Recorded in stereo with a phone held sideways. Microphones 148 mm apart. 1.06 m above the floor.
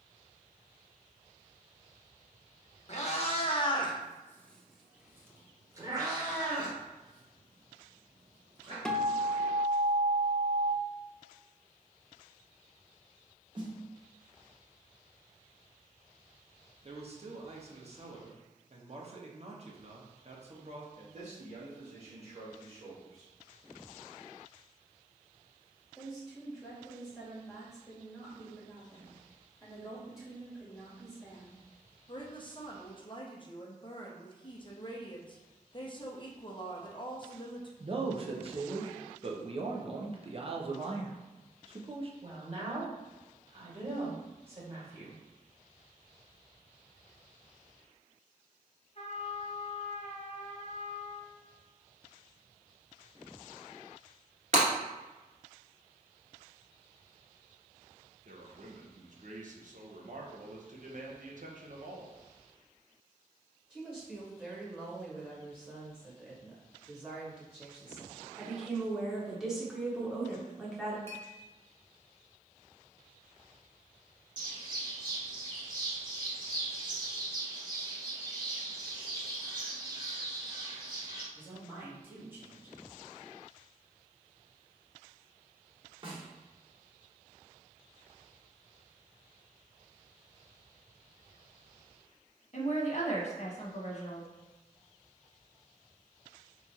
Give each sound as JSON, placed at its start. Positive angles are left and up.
{"t": 2.9, "sound": "a cat meowing", "side_deg": 50, "distance_m": 0.9}
{"t": 8.8, "sound": "a guitar", "side_deg": 5, "distance_m": 0.5}
{"t": 13.6, "sound": "a snare drum", "side_deg": -30, "distance_m": 1.0}
{"t": 16.8, "sound": "a man speaking", "side_deg": -45, "distance_m": 1.0}
{"t": 21.0, "sound": "a man speaking", "side_deg": -50, "distance_m": 1.9}
{"t": 25.9, "sound": "a woman speaking", "side_deg": 0, "distance_m": 2.0}
{"t": 32.1, "sound": "a woman speaking", "side_deg": 35, "distance_m": 0.8}
{"t": 37.8, "sound": "a man speaking", "side_deg": -40, "distance_m": 0.7}
{"t": 42.2, "sound": "a woman speaking", "side_deg": -40, "distance_m": 1.7}
{"t": 49.0, "sound": "a trumpet", "side_deg": 40, "distance_m": 1.2}
{"t": 54.5, "sound": "breaking glass", "side_deg": -50, "distance_m": 1.6}
{"t": 58.2, "sound": "a man speaking", "side_deg": -60, "distance_m": 0.9}
{"t": 63.7, "sound": "a woman speaking", "side_deg": -5, "distance_m": 1.1}
{"t": 68.4, "sound": "a woman speaking", "side_deg": -5, "distance_m": 0.9}
{"t": 71.1, "sound": "a clink", "side_deg": 15, "distance_m": 1.0}
{"t": 74.4, "sound": "a bird", "side_deg": -30, "distance_m": 1.3}
{"t": 81.3, "sound": "a man speaking", "side_deg": -15, "distance_m": 1.6}
{"t": 86.0, "sound": "a snare drum", "side_deg": -35, "distance_m": 1.3}
{"t": 92.5, "sound": "a woman speaking", "side_deg": 55, "distance_m": 1.2}